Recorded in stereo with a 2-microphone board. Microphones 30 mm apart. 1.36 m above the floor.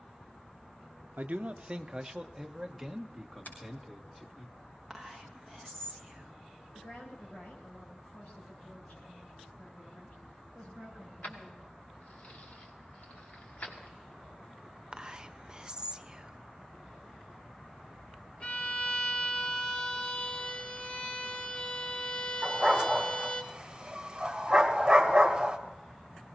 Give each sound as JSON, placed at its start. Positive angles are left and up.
{"t": 1.2, "sound": "a man speaking", "side_deg": -75, "distance_m": 0.7}
{"t": 3.5, "sound": "a finger snap", "side_deg": 85, "distance_m": 7.0}
{"t": 4.9, "sound": "whispering", "side_deg": 5, "distance_m": 1.4}
{"t": 6.7, "sound": "a woman speaking", "side_deg": 45, "distance_m": 8.5}
{"t": 11.2, "sound": "keys jangling", "side_deg": 55, "distance_m": 2.5}
{"t": 14.9, "sound": "whispering", "side_deg": -25, "distance_m": 1.0}
{"t": 18.4, "sound": "a violin", "side_deg": 40, "distance_m": 1.4}
{"t": 22.4, "sound": "a dog barking", "side_deg": -30, "distance_m": 1.9}